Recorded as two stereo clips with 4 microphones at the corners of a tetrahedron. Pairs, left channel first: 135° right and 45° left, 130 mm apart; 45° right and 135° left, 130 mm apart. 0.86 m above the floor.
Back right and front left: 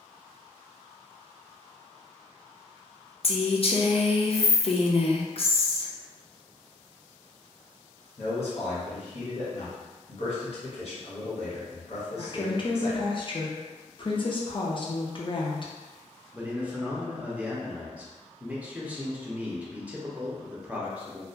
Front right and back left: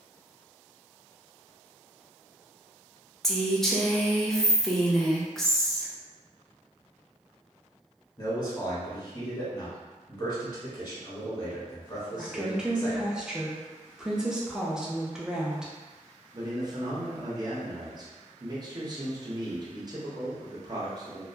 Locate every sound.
3.2 s a woman speaking: 130° right, 0.5 m
8.2 s a man speaking: 100° right, 1.2 m
12.2 s a woman speaking: 145° right, 0.5 m
16.3 s a man speaking: 115° left, 0.7 m